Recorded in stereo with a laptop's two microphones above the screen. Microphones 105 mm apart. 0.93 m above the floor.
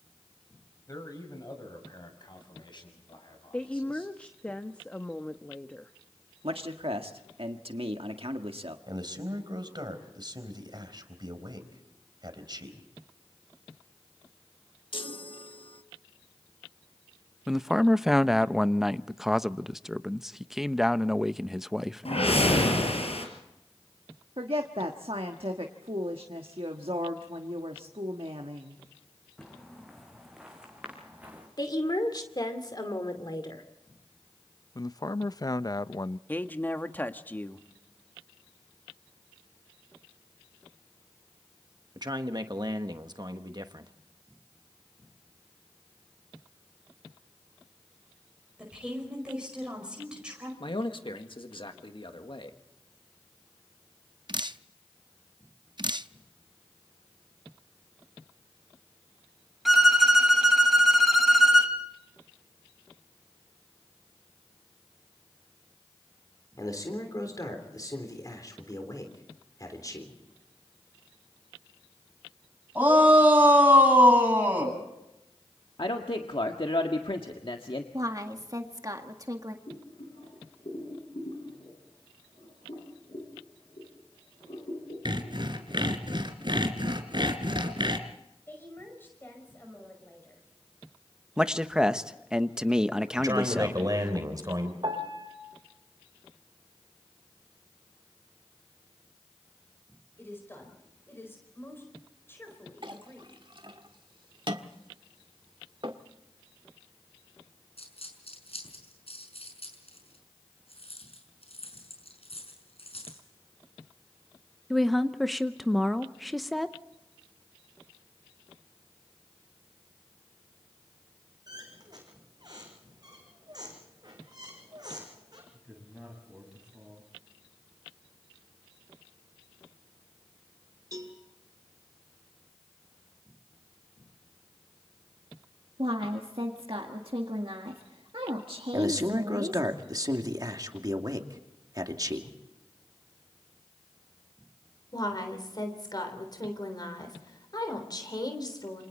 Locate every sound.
0.9 s a man speaking: 35° left (ahead or behind), 5.5 m; by 4.5 s 60° left (ahead or behind), 8.5 m
3.5 s a woman speaking: 15° left (ahead or behind), 1.0 m
6.4 s a man speaking: 70° right (ahead or behind), 1.7 m
8.9 s a man speaking: 45° right (ahead or behind), 4 m
14.9 s a chime: 55° left (ahead or behind), 1.3 m
17.5 s a man speaking: 5° right (ahead or behind), 0.6 m
22.1 s a whoosh: 80° left, 4 m
24.4 s a woman speaking: 65° right (ahead or behind), 1.3 m
29.4 s footsteps: 5° left (ahead or behind), 4 m; by 31.5 s 20° right (ahead or behind), 4.5 m
31.6 s a woman speaking: 45° left (ahead or behind), 2.5 m
34.8 s a man speaking: 40° left (ahead or behind), 0.6 m
36.3 s a man speaking: 20° left (ahead or behind), 1.4 m
42.0 s a man speaking: 45° right (ahead or behind), 1.1 m
48.6 s a woman speaking: 10° right (ahead or behind), 5 m
50.6 s a man speaking: 55° left (ahead or behind), 1.6 m
54.3 s dripping: 50° right (ahead or behind), 0.5 m
59.6 s a violin: centre (ahead or behind), 1.5 m
66.6 s a man speaking: 35° left (ahead or behind), 3.5 m
72.8 s a shout: 20° right (ahead or behind), 8.5 m
75.8 s a man speaking: 60° left (ahead or behind), 1.6 m
77.9 s a woman speaking: 35° right (ahead or behind), 1.8 m
79.7 s boiling: 75° left (ahead or behind), 9.5 m
85.0 s sawing: 50° right (ahead or behind), 2 m
88.5 s a woman speaking: 20° left (ahead or behind), 6 m
91.4 s a man speaking: 5° right (ahead or behind), 1.1 m
93.2 s a man speaking: 40° right (ahead or behind), 3.5 m
94.8 s a piano: 55° right (ahead or behind), 5 m
100.2 s a woman speaking: 25° left (ahead or behind), 4.5 m
102.8 s a clink: 55° right (ahead or behind), 1.7 m
107.8 s a dropped coin: 75° left (ahead or behind), 5.5 m
114.7 s a woman speaking: centre (ahead or behind), 0.7 m
121.5 s a squeak: 40° right (ahead or behind), 4 m
125.5 s a man speaking: 10° right (ahead or behind), 7.5 m
130.9 s a cowbell: 35° right (ahead or behind), 6.5 m
135.8 s a woman speaking: 60° right (ahead or behind), 1.8 m
138.7 s a man speaking: 40° right (ahead or behind), 2.5 m
144.9 s a woman speaking: 45° left (ahead or behind), 3.5 m